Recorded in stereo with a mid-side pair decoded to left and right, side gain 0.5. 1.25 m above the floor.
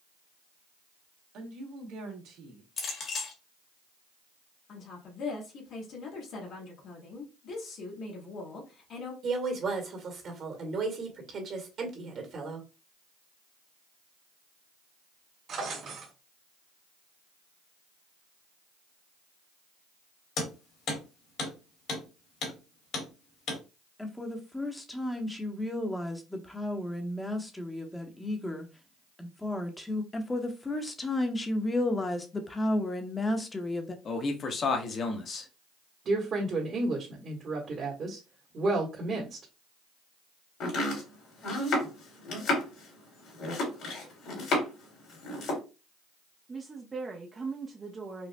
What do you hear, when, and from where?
1.3 s a woman speaking: 70° right, 1.9 m
2.8 s a clink: 55° left, 2.0 m
4.7 s a woman speaking: 65° left, 1.8 m
9.2 s a woman speaking: 50° right, 1.7 m
15.5 s a drawer: 50° right, 2 m
20.4 s hammering: 60° left, 2.5 m
24.0 s a woman speaking: 10° left, 1.1 m
30.1 s a woman speaking: 25° left, 0.9 m
34.0 s a man speaking: 45° left, 1.2 m
36.0 s a woman speaking: 50° right, 1.6 m
40.6 s chopping: 60° left, 2.5 m
46.5 s a woman speaking: 25° right, 0.8 m